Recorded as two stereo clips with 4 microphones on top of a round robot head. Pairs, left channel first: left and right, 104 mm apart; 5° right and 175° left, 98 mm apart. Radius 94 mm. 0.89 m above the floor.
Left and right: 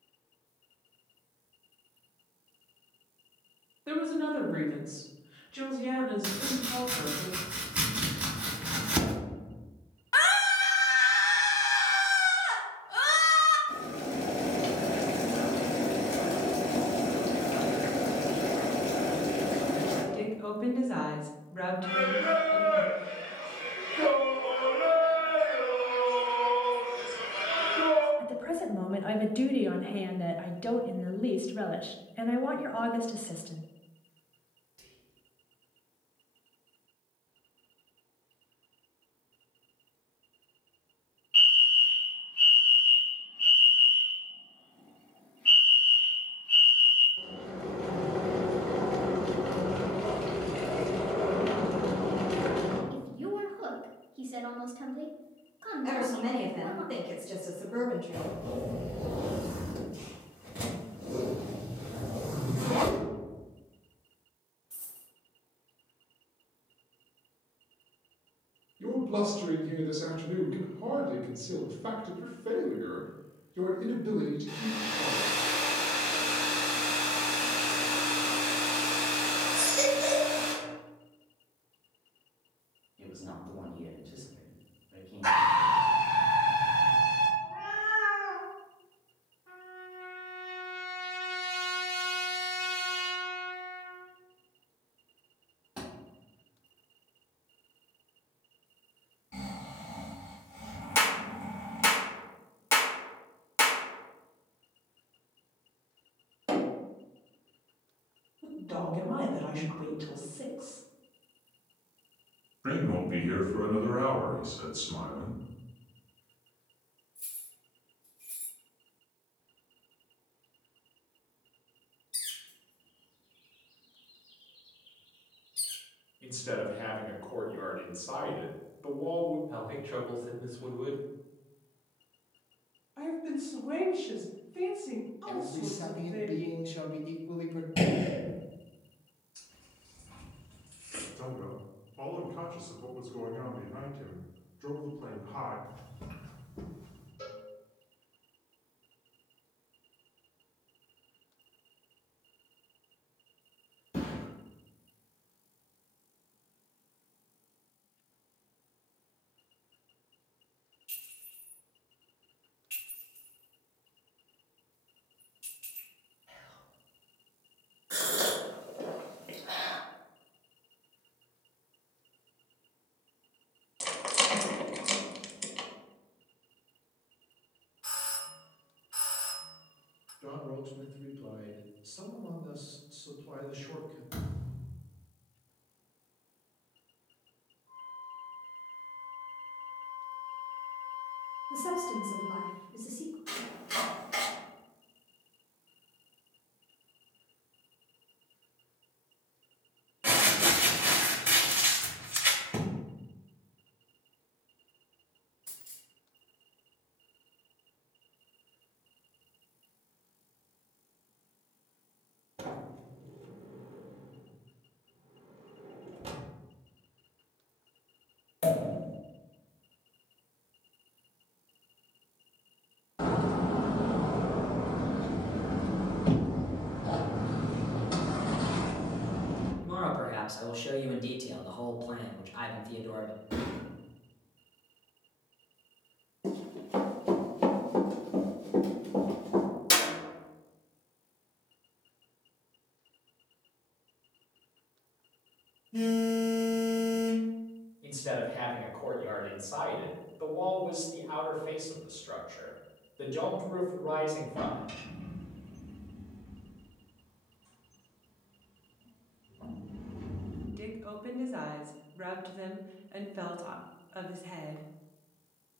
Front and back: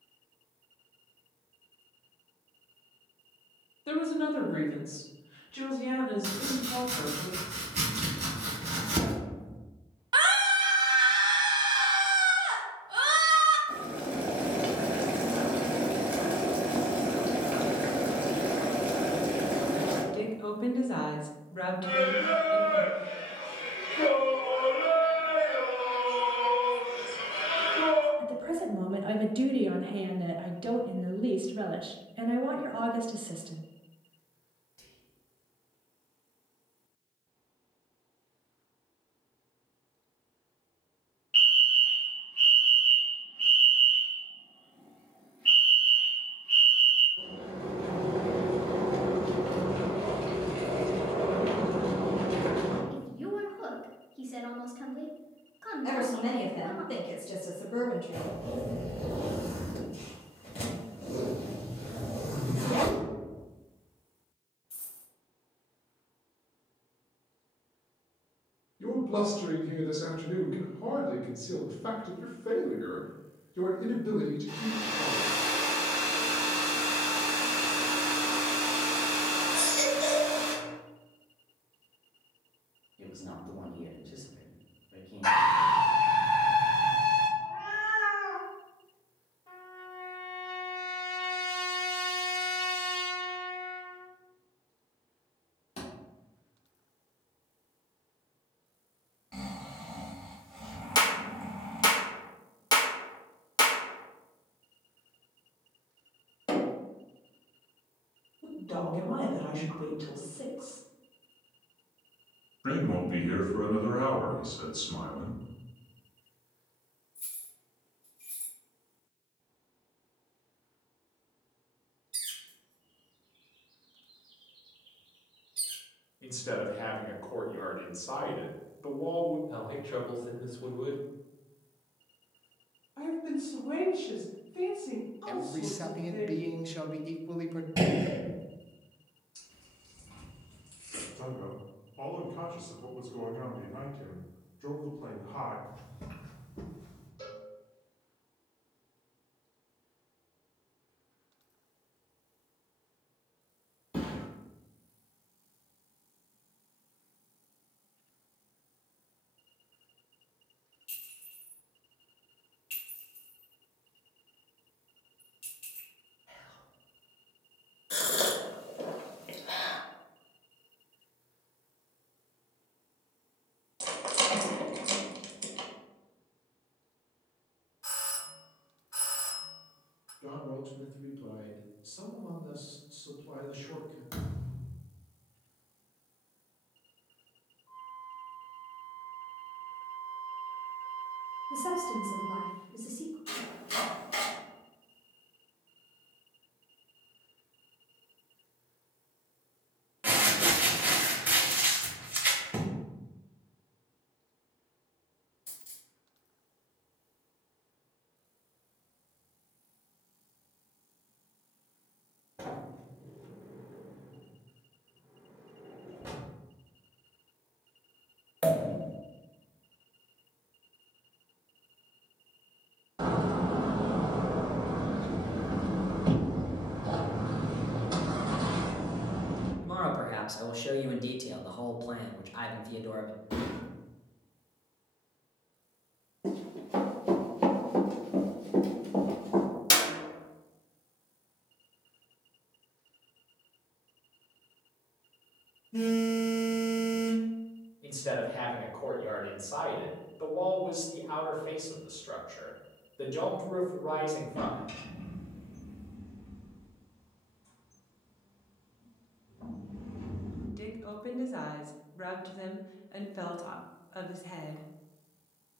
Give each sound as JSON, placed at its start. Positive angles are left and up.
{"t": 3.9, "sound": "a woman speaking", "azimuth_deg": -15, "distance_m": 0.6}
{"t": 6.2, "sound": "chopping", "azimuth_deg": -160, "distance_m": 0.7}
{"t": 10.1, "sound": "a scream", "azimuth_deg": 140, "distance_m": 0.7}
{"t": 13.7, "sound": "boiling", "azimuth_deg": 100, "distance_m": 1.0}
{"t": 20.1, "sound": "a woman speaking", "azimuth_deg": 15, "distance_m": 0.8}
{"t": 21.8, "sound": "singing", "azimuth_deg": 20, "distance_m": 1.9}
{"t": 28.2, "sound": "a woman speaking", "azimuth_deg": 165, "distance_m": 0.6}
{"t": 34.8, "sound": "whispering", "azimuth_deg": -50, "distance_m": 1.1}
{"t": 41.3, "sound": "a fire alarm", "azimuth_deg": 50, "distance_m": 1.2}
{"t": 47.2, "sound": "boiling", "azimuth_deg": 175, "distance_m": 0.6}
{"t": 52.9, "sound": "a woman speaking", "azimuth_deg": -95, "distance_m": 0.5}
{"t": 55.8, "sound": "a woman speaking", "azimuth_deg": -5, "distance_m": 0.6}
{"t": 58.1, "sound": "a zipper", "azimuth_deg": -10, "distance_m": 1.7}
{"t": 64.7, "sound": "a dropped coin", "azimuth_deg": -5, "distance_m": 1.0}
{"t": 68.8, "sound": "a man speaking", "azimuth_deg": -50, "distance_m": 0.7}
{"t": 74.5, "sound": "a hair dryer", "azimuth_deg": 160, "distance_m": 0.8}
{"t": 79.5, "sound": "a baby crying", "azimuth_deg": -25, "distance_m": 1.5}
{"t": 83.0, "sound": "a man speaking", "azimuth_deg": -20, "distance_m": 1.4}
{"t": 85.2, "sound": "a scream", "azimuth_deg": -35, "distance_m": 1.2}
{"t": 87.4, "sound": "a cat meowing", "azimuth_deg": 50, "distance_m": 1.1}
{"t": 89.5, "sound": "a trumpet", "azimuth_deg": 30, "distance_m": 1.5}
{"t": 95.8, "sound": "a thud", "azimuth_deg": -5, "distance_m": 1.0}
{"t": 99.3, "sound": "snoring", "azimuth_deg": 80, "distance_m": 1.0}
{"t": 101.0, "sound": "a clap", "azimuth_deg": 30, "distance_m": 1.0}
{"t": 106.5, "sound": "hammering", "azimuth_deg": -40, "distance_m": 1.0}
{"t": 108.4, "sound": "a woman speaking", "azimuth_deg": -15, "distance_m": 1.4}
{"t": 112.6, "sound": "a man speaking", "azimuth_deg": -30, "distance_m": 1.5}
{"t": 117.2, "sound": "keys jangling", "azimuth_deg": 0, "distance_m": 1.9}
{"t": 122.1, "sound": "a bird", "azimuth_deg": 135, "distance_m": 0.6}
{"t": 126.2, "sound": "a man speaking", "azimuth_deg": 30, "distance_m": 0.9}
{"t": 129.5, "sound": "a man speaking", "azimuth_deg": -20, "distance_m": 1.1}
{"t": 133.0, "sound": "a woman speaking", "azimuth_deg": 5, "distance_m": 1.0}
{"t": 135.3, "sound": "a man speaking", "azimuth_deg": 85, "distance_m": 0.7}
{"t": 137.8, "sound": "a gunshot", "azimuth_deg": 120, "distance_m": 0.8}
{"t": 139.3, "sound": "tearing paper", "azimuth_deg": 35, "distance_m": 2.0}
{"t": 141.2, "sound": "a man speaking", "azimuth_deg": -10, "distance_m": 1.8}
{"t": 145.7, "sound": "footsteps", "azimuth_deg": -155, "distance_m": 0.8}
{"t": 147.2, "sound": "a cowbell", "azimuth_deg": 35, "distance_m": 1.9}
{"t": 153.9, "sound": "a thud", "azimuth_deg": 65, "distance_m": 1.4}
{"t": 160.9, "sound": "a clink", "azimuth_deg": 20, "distance_m": 1.6}
{"t": 166.3, "sound": "whispering", "azimuth_deg": -5, "distance_m": 1.7}
{"t": 167.9, "sound": "a gasp", "azimuth_deg": -20, "distance_m": 0.6}
{"t": 173.8, "sound": "a rattle", "azimuth_deg": 180, "distance_m": 0.8}
{"t": 177.8, "sound": "a doorbell", "azimuth_deg": 20, "distance_m": 1.6}
{"t": 180.2, "sound": "a man speaking", "azimuth_deg": 5, "distance_m": 1.7}
{"t": 184.1, "sound": "a thud", "azimuth_deg": 55, "distance_m": 1.2}
{"t": 187.7, "sound": "a flute", "azimuth_deg": 30, "distance_m": 1.7}
{"t": 191.5, "sound": "a woman speaking", "azimuth_deg": 35, "distance_m": 1.8}
{"t": 193.3, "sound": "chopping", "azimuth_deg": 10, "distance_m": 1.7}
{"t": 200.0, "sound": "crumpling", "azimuth_deg": -140, "distance_m": 0.8}
{"t": 205.5, "sound": "a dropped coin", "azimuth_deg": -5, "distance_m": 2.0}
{"t": 212.4, "sound": "a sliding door", "azimuth_deg": -115, "distance_m": 0.5}
{"t": 218.4, "sound": "a pop", "azimuth_deg": 75, "distance_m": 0.6}
{"t": 223.0, "sound": "a door slam", "azimuth_deg": 130, "distance_m": 0.7}
{"t": 229.6, "sound": "a man speaking", "azimuth_deg": 40, "distance_m": 0.8}
{"t": 233.3, "sound": "a thud", "azimuth_deg": 20, "distance_m": 1.8}
{"t": 236.2, "sound": "running footsteps", "azimuth_deg": -135, "distance_m": 1.1}
{"t": 239.7, "sound": "a clap", "azimuth_deg": 35, "distance_m": 1.9}
{"t": 245.7, "sound": "a phone buzzing", "azimuth_deg": 35, "distance_m": 0.6}
{"t": 247.8, "sound": "a man speaking", "azimuth_deg": 40, "distance_m": 1.4}
{"t": 254.3, "sound": "a drawer", "azimuth_deg": 0, "distance_m": 1.6}
{"t": 260.6, "sound": "a woman speaking", "azimuth_deg": -35, "distance_m": 0.6}